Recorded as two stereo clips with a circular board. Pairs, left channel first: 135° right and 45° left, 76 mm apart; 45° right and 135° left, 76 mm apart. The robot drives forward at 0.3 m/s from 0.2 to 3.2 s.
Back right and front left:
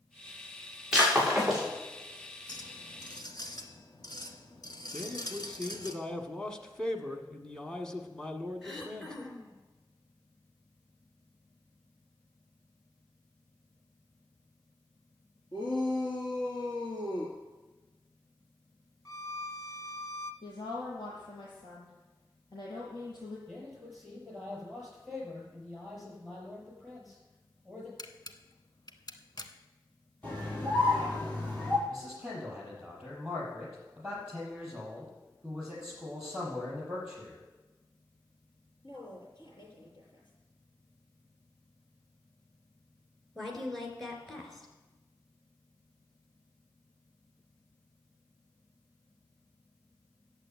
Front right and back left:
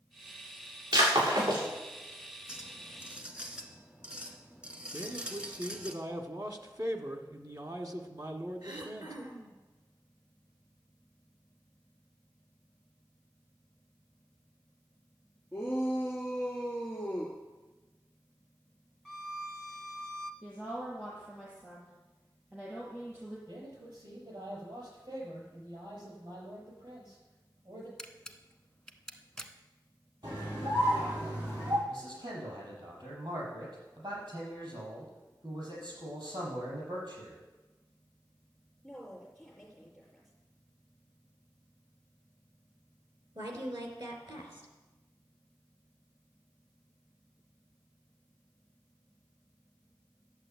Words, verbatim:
Then it would seem that I have lost favor in the eyes of my lord the prince. Ooh! It is all I want for my son, and I don't mean to look. Then it would seem that I have lost favor in the eyes of my lord the prince, or that Missus Kendall had a daughter, Margaret, about ten years old, who was at school somewhere in the Berkshire. No, it can't make any difference. Why do you like that best?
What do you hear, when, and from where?
0.9 s breaking glass: 130° left, 8 m
2.5 s a clink: 145° right, 1.4 m; by 5.9 s 150° right, 1.6 m
4.9 s a man speaking: 145° left, 1.5 m
8.6 s throat clearing: 140° left, 2.5 m
15.5 s a shout: 130° right, 3 m
19.1 s a violin: 140° right, 1.1 m
20.4 s a woman speaking: 155° right, 5 m
23.5 s a man speaking: 135° left, 6 m
28.0 s a camera shutter: 130° right, 1.0 m
30.2 s a scream: 155° left, 7 m
31.9 s a man speaking: 130° left, 7 m
38.8 s a woman speaking: 135° right, 6.5 m
43.4 s a woman speaking: 140° left, 3 m